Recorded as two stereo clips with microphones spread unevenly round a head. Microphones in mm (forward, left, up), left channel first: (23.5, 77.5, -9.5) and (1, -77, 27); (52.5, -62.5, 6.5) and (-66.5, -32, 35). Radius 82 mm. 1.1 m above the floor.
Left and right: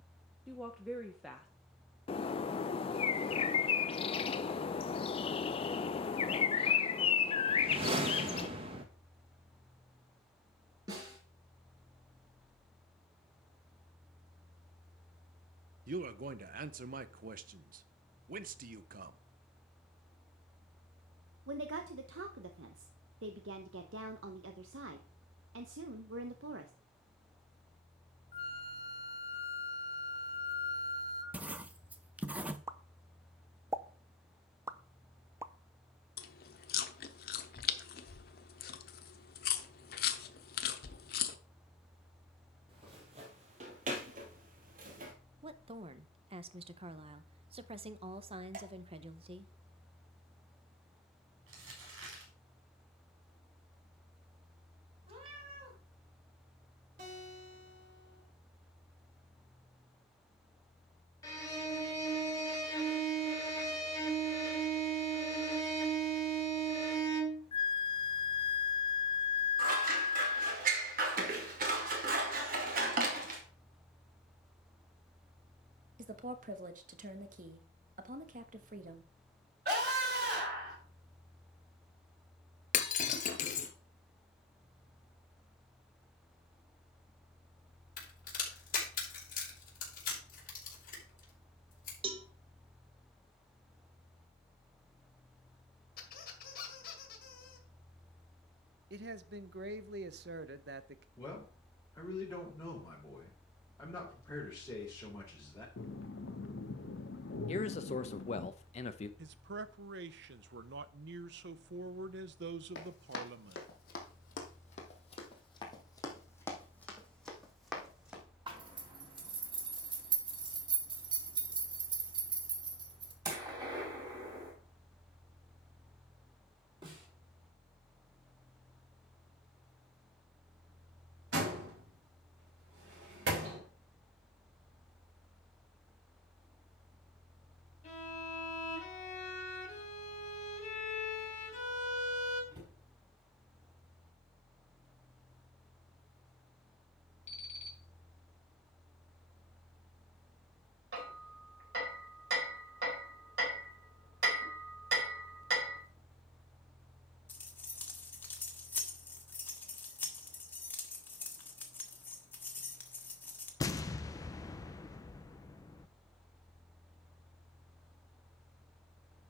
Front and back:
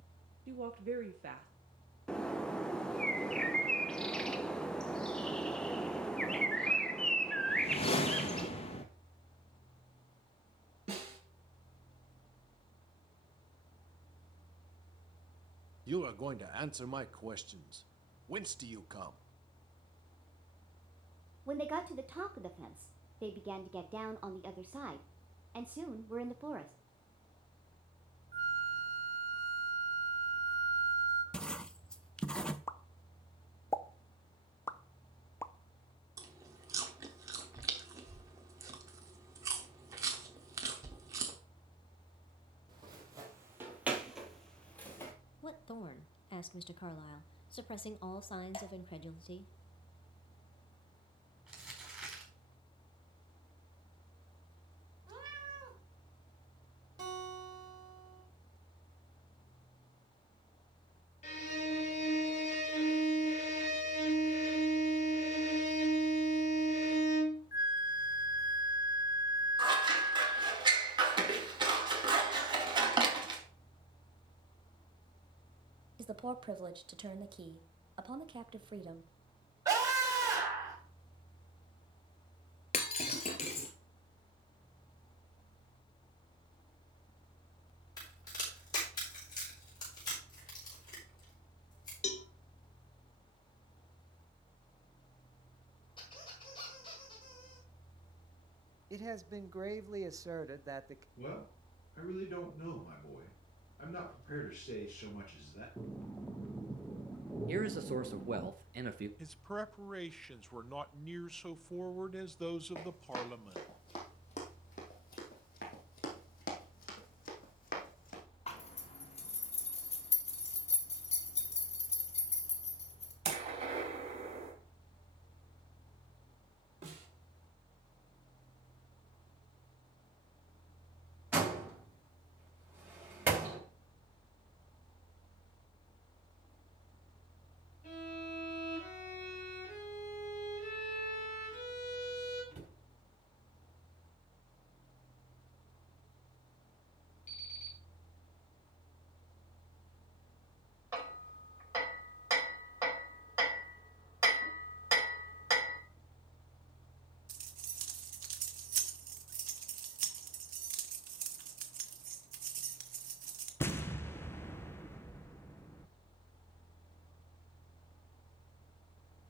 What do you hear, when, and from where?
0.5 s a woman speaking: 165° left, 0.8 m
2.1 s a bird: 60° left, 0.5 m
7.5 s a whoosh: 40° right, 1.4 m
10.9 s a snare drum: 165° right, 5.5 m
15.9 s a man speaking: 135° right, 0.6 m
21.5 s a woman speaking: 115° right, 0.8 m
28.3 s a flute: 120° left, 0.9 m
31.3 s writing: 120° right, 0.5 m
32.7 s a pop: 20° right, 0.6 m
36.2 s chewing: 110° left, 0.9 m
42.7 s footsteps: 150° right, 3 m; by 45.1 s 85° right, 2.5 m
45.4 s a woman speaking: 40° right, 0.8 m
48.5 s dripping: 60° right, 1.4 m
51.5 s crumpling: 110° right, 4.5 m
55.1 s a cat meowing: 145° right, 2 m
57.0 s a guitar: 135° right, 4.5 m
61.2 s a violin: 15° left, 3 m
67.5 s a flute: 25° left, 0.6 m
69.6 s scissors: 140° right, 2.5 m
76.0 s a woman speaking: 145° right, 1.2 m
79.7 s a scream: 130° right, 5.5 m
82.7 s breaking glass: 40° left, 1.6 m
88.0 s a crack: 50° left, 4.5 m
92.0 s a cowbell: 40° right, 0.9 m
96.0 s a squeak: 50° left, 2 m
98.9 s a man speaking: 125° right, 0.7 m
101.2 s a man speaking: 10° left, 4 m
105.8 s breathing: 75° left, 1.1 m
107.5 s a man speaking: 130° left, 0.6 m
109.2 s a man speaking: 95° right, 0.6 m
112.8 s running footsteps: 70° left, 2.5 m; by 118.2 s 20° right, 3 m
118.5 s a zipper: 35° right, 2.5 m
123.2 s a gunshot: 160° right, 3 m
126.8 s a snare drum: 165° right, 3 m
131.3 s a door slam: 120° right, 4.5 m
137.8 s a violin: 35° left, 3 m
142.5 s a cupboard door: 160° right, 5 m
147.3 s an alarm clock: 30° left, 3.5 m
150.9 s hammering: 125° right, 4.5 m
157.3 s keys jangling: 165° left, 1.3 m
163.6 s an explosion: 35° left, 0.6 m